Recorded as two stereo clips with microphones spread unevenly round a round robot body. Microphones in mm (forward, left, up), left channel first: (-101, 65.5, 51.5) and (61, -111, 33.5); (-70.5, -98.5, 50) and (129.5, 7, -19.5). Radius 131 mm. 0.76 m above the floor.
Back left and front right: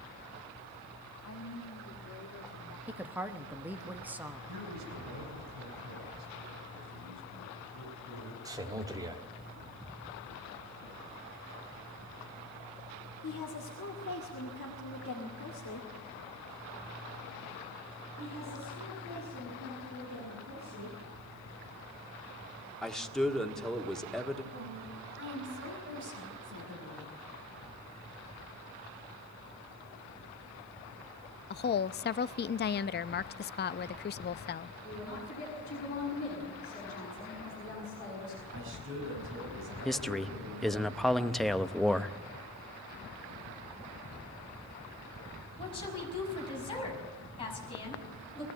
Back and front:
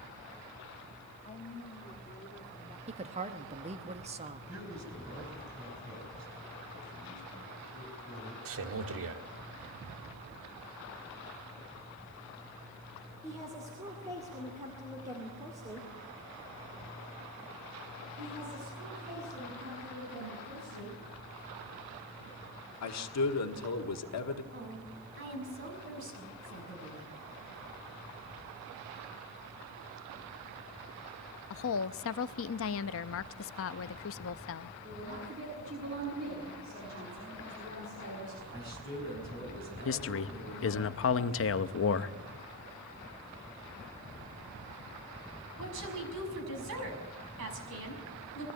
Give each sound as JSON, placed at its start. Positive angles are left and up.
{"t": 1.2, "sound": "a woman speaking", "azimuth_deg": 135, "distance_m": 1.7}
{"t": 2.9, "sound": "a woman speaking", "azimuth_deg": 30, "distance_m": 1.2}
{"t": 4.5, "sound": "a man speaking", "azimuth_deg": -45, "distance_m": 7.0}
{"t": 8.4, "sound": "a man speaking", "azimuth_deg": 30, "distance_m": 1.7}
{"t": 13.2, "sound": "a woman speaking", "azimuth_deg": 100, "distance_m": 2.5}
{"t": 18.2, "sound": "a woman speaking", "azimuth_deg": 20, "distance_m": 8.5}
{"t": 22.8, "sound": "a man speaking", "azimuth_deg": -140, "distance_m": 1.5}
{"t": 24.5, "sound": "a woman speaking", "azimuth_deg": 0, "distance_m": 6.0}
{"t": 31.5, "sound": "a woman speaking", "azimuth_deg": 175, "distance_m": 0.6}
{"t": 34.8, "sound": "a woman speaking", "azimuth_deg": 75, "distance_m": 6.0}
{"t": 38.5, "sound": "a man speaking", "azimuth_deg": -5, "distance_m": 6.5}
{"t": 39.9, "sound": "a man speaking", "azimuth_deg": -135, "distance_m": 0.8}
{"t": 45.6, "sound": "a woman speaking", "azimuth_deg": 65, "distance_m": 6.0}